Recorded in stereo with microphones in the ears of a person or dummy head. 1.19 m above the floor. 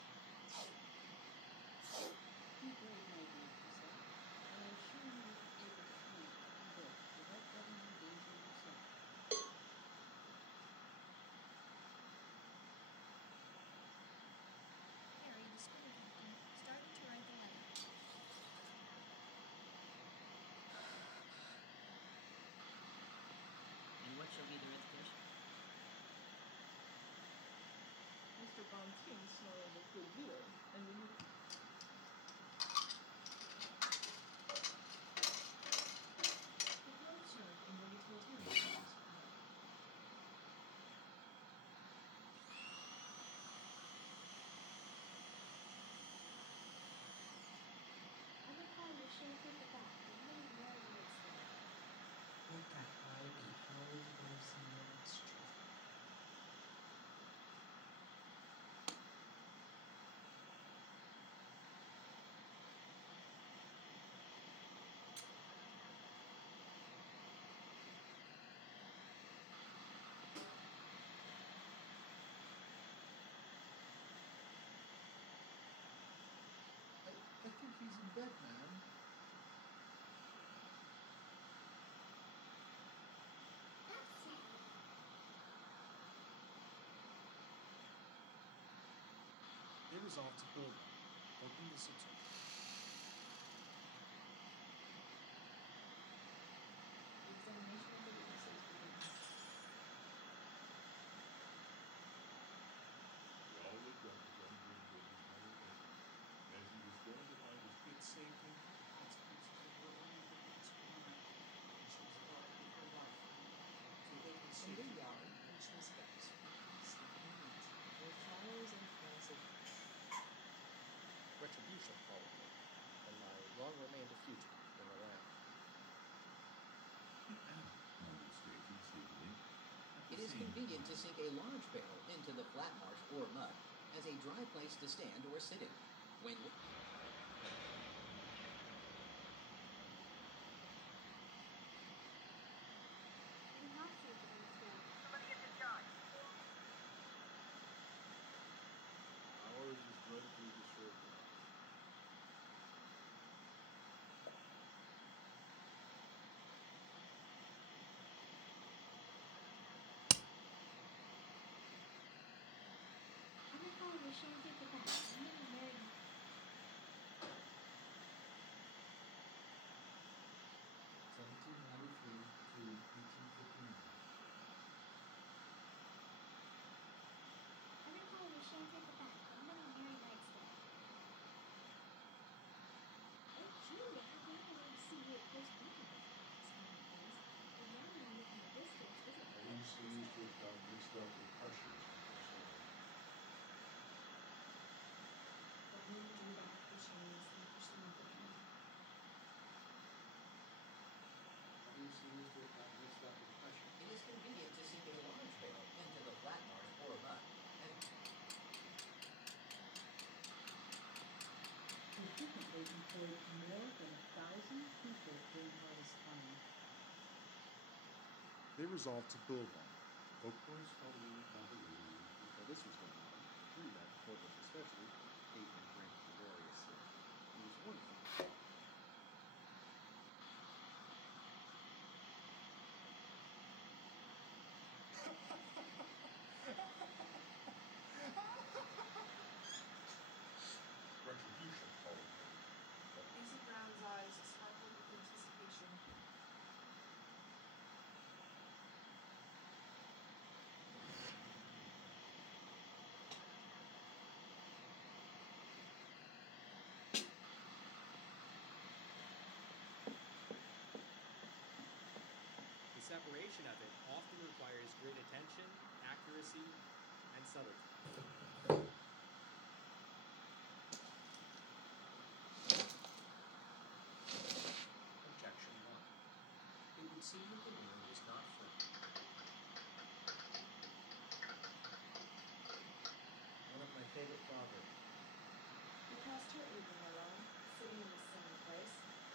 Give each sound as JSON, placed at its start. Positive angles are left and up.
{"t": 0.5, "sound": "tape being pulled", "side_deg": -30, "distance_m": 3.0}
{"t": 2.6, "sound": "a woman speaking", "side_deg": 25, "distance_m": 1.4}
{"t": 9.3, "sound": "a cowbell", "side_deg": -5, "distance_m": 1.2}
{"t": 15.2, "sound": "a woman speaking", "side_deg": 80, "distance_m": 0.9}
{"t": 17.8, "sound": "cutlery clinking", "side_deg": -60, "distance_m": 4.0}
{"t": 20.7, "sound": "breathing", "side_deg": -25, "distance_m": 6.5}
{"t": 24.0, "sound": "a man speaking", "side_deg": 85, "distance_m": 1.1}
{"t": 28.4, "sound": "a woman speaking", "side_deg": 10, "distance_m": 0.9}
{"t": 31.2, "sound": "a dropped coin", "side_deg": 45, "distance_m": 2.5}
{"t": 36.9, "sound": "a woman speaking", "side_deg": -65, "distance_m": 5.0}
{"t": 38.4, "sound": "a guitar", "side_deg": 30, "distance_m": 0.6}
{"t": 42.3, "sound": "a blender", "side_deg": -60, "distance_m": 1.7}
{"t": 48.5, "sound": "a woman speaking", "side_deg": -25, "distance_m": 6.0}
{"t": 52.5, "sound": "a woman speaking", "side_deg": 35, "distance_m": 4.0}
{"t": 58.9, "sound": "a clap", "side_deg": -60, "distance_m": 0.6}
{"t": 65.2, "sound": "a squeak", "side_deg": -75, "distance_m": 1.0}
{"t": 70.3, "sound": "a snare drum", "side_deg": -55, "distance_m": 6.0}
{"t": 77.0, "sound": "a man speaking", "side_deg": -55, "distance_m": 2.5}
{"t": 83.9, "sound": "a child speaking", "side_deg": 25, "distance_m": 3.0}
{"t": 89.9, "sound": "a man speaking", "side_deg": -75, "distance_m": 1.0}
{"t": 92.1, "sound": "sawing", "side_deg": -55, "distance_m": 2.5}
{"t": 97.3, "sound": "a woman speaking", "side_deg": 45, "distance_m": 2.5}
{"t": 99.0, "sound": "cutlery clinking", "side_deg": -15, "distance_m": 6.0}
{"t": 103.5, "sound": "a man speaking", "side_deg": -70, "distance_m": 2.0}
{"t": 107.8, "sound": "a woman speaking", "side_deg": -60, "distance_m": 3.5}
{"t": 114.6, "sound": "a woman speaking", "side_deg": -20, "distance_m": 1.7}
{"t": 119.7, "sound": "breathing", "side_deg": 0, "distance_m": 3.5}
{"t": 121.4, "sound": "a man speaking", "side_deg": -25, "distance_m": 0.6}
{"t": 127.3, "sound": "a man speaking", "side_deg": -55, "distance_m": 3.0}
{"t": 130.1, "sound": "a man speaking", "side_deg": -30, "distance_m": 1.9}
{"t": 136.6, "sound": "an explosion", "side_deg": 0, "distance_m": 7.0}
{"t": 143.5, "sound": "a woman speaking", "side_deg": -40, "distance_m": 0.5}
{"t": 145.0, "sound": "a man speaking", "side_deg": 5, "distance_m": 0.7}
{"t": 149.4, "sound": "a man speaking", "side_deg": -45, "distance_m": 1.5}
{"t": 154.3, "sound": "a pop", "side_deg": 70, "distance_m": 0.5}
{"t": 160.1, "sound": "hammering", "side_deg": -75, "distance_m": 0.5}
{"t": 163.5, "sound": "a woman speaking", "side_deg": 35, "distance_m": 1.7}
{"t": 164.9, "sound": "breaking glass", "side_deg": -20, "distance_m": 4.5}
{"t": 167.2, "sound": "a gunshot", "side_deg": 15, "distance_m": 1.1}
{"t": 171.1, "sound": "a man speaking", "side_deg": -55, "distance_m": 6.0}
{"t": 177.8, "sound": "a woman speaking", "side_deg": -80, "distance_m": 1.6}
{"t": 183.3, "sound": "a woman speaking", "side_deg": 70, "distance_m": 3.0}
{"t": 189.3, "sound": "a man speaking", "side_deg": -50, "distance_m": 6.5}
{"t": 195.7, "sound": "a woman speaking", "side_deg": 45, "distance_m": 2.0}
{"t": 201.6, "sound": "a man speaking", "side_deg": 20, "distance_m": 3.5}
{"t": 203.8, "sound": "a man speaking", "side_deg": -5, "distance_m": 6.0}
{"t": 207.8, "sound": "ticking", "side_deg": 0, "distance_m": 7.5}
{"t": 212.0, "sound": "a woman speaking", "side_deg": -70, "distance_m": 1.7}
{"t": 218.6, "sound": "a man speaking", "side_deg": 15, "distance_m": 0.5}
{"t": 220.4, "sound": "a man speaking", "side_deg": -45, "distance_m": 2.5}
{"t": 222.4, "sound": "a man speaking", "side_deg": 15, "distance_m": 1.5}
{"t": 228.1, "sound": "a thud", "side_deg": 20, "distance_m": 1.5}
{"t": 234.9, "sound": "laughter", "side_deg": -50, "distance_m": 1.2}
{"t": 239.4, "sound": "a squeak", "side_deg": -45, "distance_m": 3.0}
{"t": 241.0, "sound": "a man speaking", "side_deg": 0, "distance_m": 6.0}
{"t": 243.1, "sound": "a woman speaking", "side_deg": -5, "distance_m": 7.0}
{"t": 245.9, "sound": "a cupboard door", "side_deg": -50, "distance_m": 6.5}
{"t": 250.6, "sound": "a whoosh", "side_deg": -15, "distance_m": 0.9}
{"t": 253.1, "sound": "a clap", "side_deg": -35, "distance_m": 5.0}
{"t": 256.9, "sound": "a snare drum", "side_deg": 40, "distance_m": 0.8}
{"t": 259.5, "sound": "knocking", "side_deg": -50, "distance_m": 0.9}
{"t": 262.8, "sound": "a man speaking", "side_deg": -50, "distance_m": 0.7}
{"t": 267.9, "sound": "a doorbell", "side_deg": -5, "distance_m": 0.6}
{"t": 270.7, "sound": "a whoosh", "side_deg": -35, "distance_m": 0.8}
{"t": 275.0, "sound": "a man speaking", "side_deg": 50, "distance_m": 3.0}
{"t": 278.6, "sound": "a clap", "side_deg": 15, "distance_m": 4.0}
{"t": 283.5, "sound": "a man speaking", "side_deg": -65, "distance_m": 1.8}
{"t": 285.9, "sound": "a woman speaking", "side_deg": -30, "distance_m": 6.0}